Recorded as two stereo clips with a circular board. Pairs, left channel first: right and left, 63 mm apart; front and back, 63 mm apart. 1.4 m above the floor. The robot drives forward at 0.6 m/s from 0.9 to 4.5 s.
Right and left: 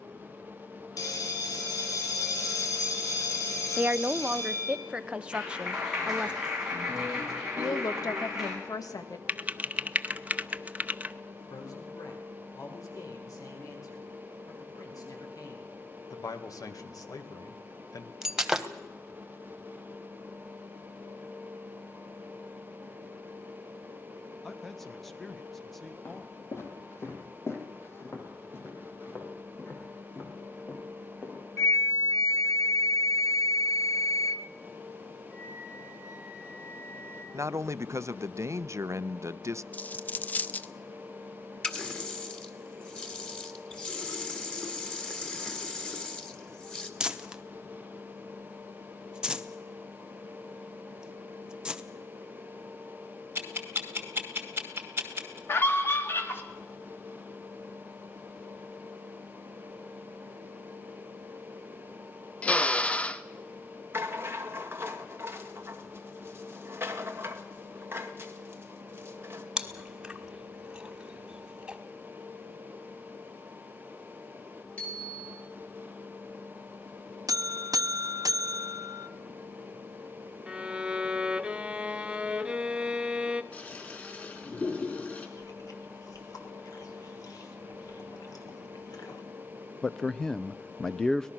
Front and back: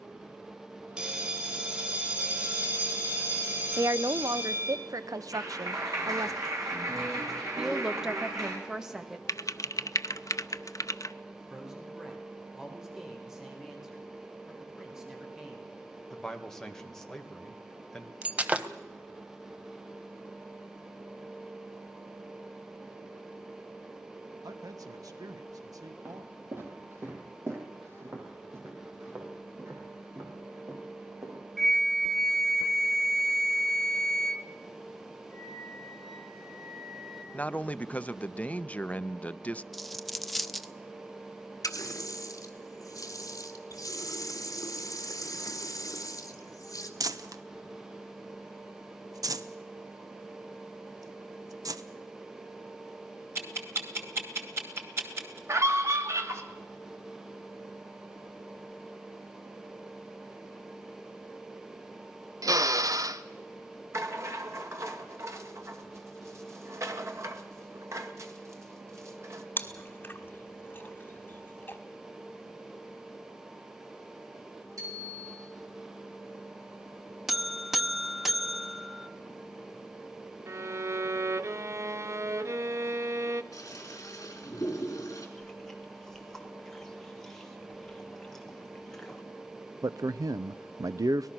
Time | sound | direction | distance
1.0 | a bell | 105° right | 5 m
3.8 | a woman speaking | 145° left | 0.5 m
5.3 | a clap | 170° left | 8.5 m
7.6 | a woman speaking | 100° right | 1.9 m
9.3 | typing on a keyboard | 25° left | 0.6 m
11.3 | a man speaking | 100° right | 4.5 m
16.1 | a man speaking | 80° right | 2.0 m
18.2 | breaking glass | 160° left | 1.3 m
24.4 | a man speaking | 175° right | 1.6 m
26.1 | footsteps | 130° right | 3 m
31.6 | a flute | 80° right | 0.6 m
35.3 | a flute | 85° right | 9.5 m
37.3 | a man speaking | 65° left | 0.6 m
39.7 | a dropped coin | 85° right | 0.7 m
41.6 | a running tap | 15° right | 1.8 m
47.0 | crumpling | 165° left | 0.8 m
53.4 | ticking | 140° left | 2.5 m
55.5 | a scream | 140° right | 2.5 m
62.4 | a drill | 160° right | 0.7 m
63.9 | a rattle | 140° left | 1.9 m
69.6 | chewing | 20° left | 1.5 m
74.8 | a bicycle bell | 155° right | 5.5 m
77.3 | a buzzer | 95° left | 0.9 m
80.5 | a violin | 160° left | 0.7 m
83.5 | a toilet flushing | 30° right | 4 m
85.4 | chewing | 80° right | 2.5 m
89.8 | a man speaking | 170° right | 0.6 m